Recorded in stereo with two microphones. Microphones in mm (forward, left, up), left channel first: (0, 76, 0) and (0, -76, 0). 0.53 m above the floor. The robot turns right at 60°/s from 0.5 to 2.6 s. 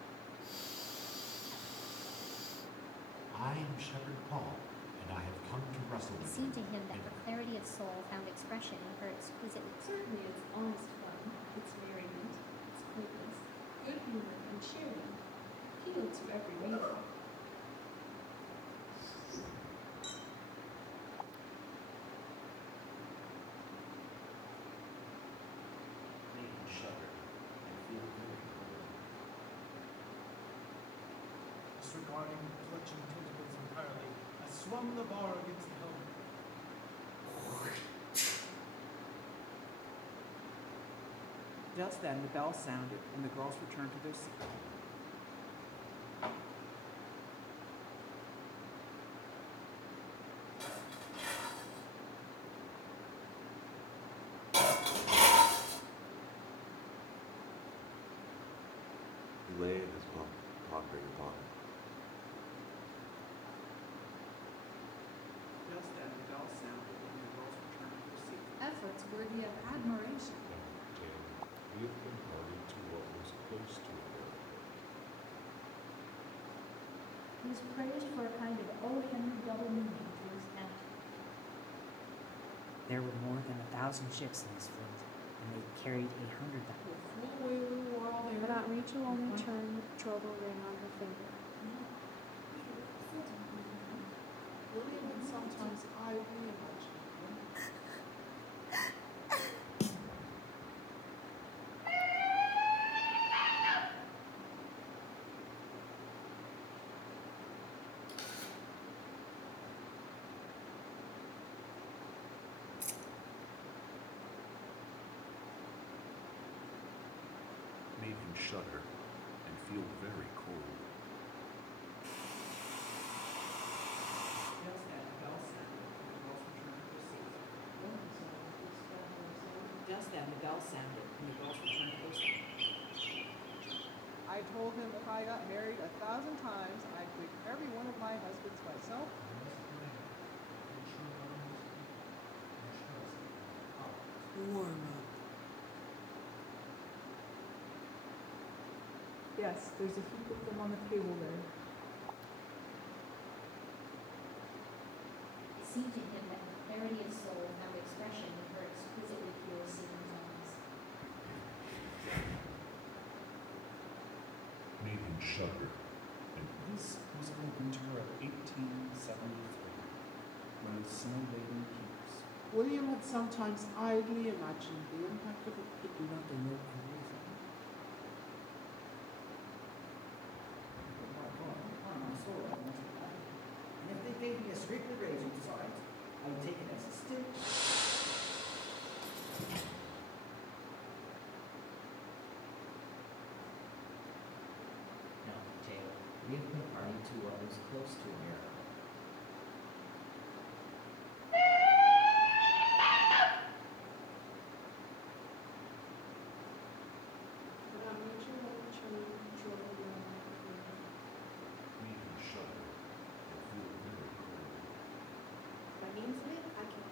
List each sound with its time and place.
3.3 s a man speaking: centre (ahead or behind), 3.5 m
6.2 s a woman speaking: 15° left (ahead or behind), 0.6 m
9.8 s a woman speaking: 70° left (ahead or behind), 3 m
16.6 s a zipper: 50° left (ahead or behind), 2.5 m
20.0 s a clink: 40° left (ahead or behind), 2.0 m
26.3 s a man speaking: 75° left (ahead or behind), 7 m
31.8 s a man speaking: 5° right (ahead or behind), 2.5 m
37.3 s throat clearing: 80° left, 6 m
41.8 s a woman speaking: 15° right (ahead or behind), 0.8 m
44.4 s a drawer: 25° left (ahead or behind), 1.8 m
50.6 s dishes clattering: 5° left (ahead or behind), 1.8 m
54.5 s dishes clattering: 45° right (ahead or behind), 1.1 m
59.5 s a man speaking: 25° right (ahead or behind), 1.0 m
65.7 s a woman speaking: 25° left (ahead or behind), 4.5 m
68.6 s a woman speaking: 25° right (ahead or behind), 1.4 m
70.5 s a man speaking: 45° right (ahead or behind), 1.4 m
77.4 s a woman speaking: 20° left (ahead or behind), 4 m
82.9 s a man speaking: 20° left (ahead or behind), 0.7 m
86.8 s a woman speaking: 40° left (ahead or behind), 3 m
88.4 s a woman speaking: 20° right (ahead or behind), 0.6 m
91.6 s a woman speaking: 50° left (ahead or behind), 5 m
94.7 s a woman speaking: 30° left (ahead or behind), 2.5 m
97.5 s crying: 20° left (ahead or behind), 0.5 m
99.8 s a snare drum: 45° left (ahead or behind), 0.6 m
101.8 s a scream: 80° left, 6.5 m
108.1 s a camera shutter: 30° left (ahead or behind), 4 m
112.8 s a dropped coin: 55° right (ahead or behind), 0.8 m
118.0 s a man speaking: 15° right (ahead or behind), 0.7 m
122.0 s a hair dryer: 50° left (ahead or behind), 3.5 m
124.6 s a woman speaking: 85° left, 8 m
127.8 s a woman speaking: 75° left (ahead or behind), 4 m
129.9 s a woman speaking: 50° left (ahead or behind), 1.4 m
131.2 s a bird: 60° right (ahead or behind), 1.3 m
134.3 s a woman speaking: 20° right (ahead or behind), 0.7 m
139.2 s a man speaking: 35° left (ahead or behind), 4.5 m
144.3 s a woman speaking: 20° left (ahead or behind), 0.7 m
149.4 s a woman speaking: 20° left (ahead or behind), 1.0 m
155.6 s a woman speaking: 60° left (ahead or behind), 3 m
161.0 s a crack: 60° left (ahead or behind), 2.5 m
164.8 s a man speaking: 70° right (ahead or behind), 1.9 m
166.6 s a man speaking: 50° right (ahead or behind), 2 m
172.5 s a woman speaking: centre (ahead or behind), 1.0 m
176.0 s a man speaking: 15° left (ahead or behind), 0.7 m
181.0 s a man speaking: 80° left, 7 m
187.3 s breathing: 30° right (ahead or behind), 1.6 m
189.0 s writing: 65° left (ahead or behind), 2.5 m
195.2 s a man speaking: 75° left (ahead or behind), 5.5 m
201.3 s a scream: 40° left (ahead or behind), 1.0 m
207.7 s a woman speaking: 45° left (ahead or behind), 5.5 m
211.8 s a man speaking: 40° left (ahead or behind), 4 m
215.8 s a woman speaking: 50° left (ahead or behind), 1.9 m